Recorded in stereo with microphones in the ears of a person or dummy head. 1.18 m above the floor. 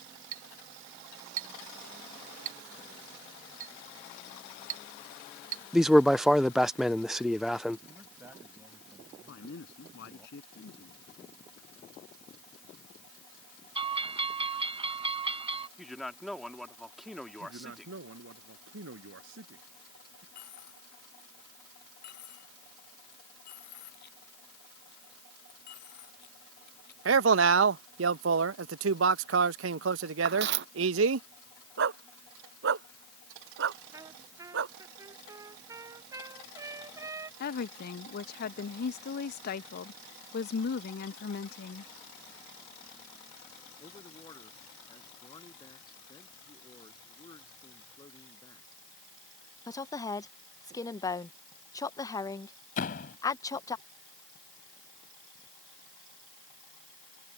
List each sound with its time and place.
0.3 s a clink: 50° right (ahead or behind)
5.7 s a man speaking: centre (ahead or behind)
7.9 s a man speaking: 10° right (ahead or behind)
9.3 s a man speaking: 70° left (ahead or behind)
13.8 s a bell: 35° right (ahead or behind)
15.8 s a man speaking: centre (ahead or behind)
17.4 s a man speaking: 75° right (ahead or behind)
20.4 s a dropped coin: 60° left (ahead or behind)
27.1 s a man speaking: 70° right (ahead or behind)
30.2 s footsteps: 65° right (ahead or behind)
31.8 s a dog barking: 70° right (ahead or behind)
33.9 s a trumpet: 20° right (ahead or behind)
37.4 s a woman speaking: 55° left (ahead or behind)
43.8 s a man speaking: 25° left (ahead or behind)
49.7 s a woman speaking: 20° left (ahead or behind)
52.8 s a door slam: 50° left (ahead or behind)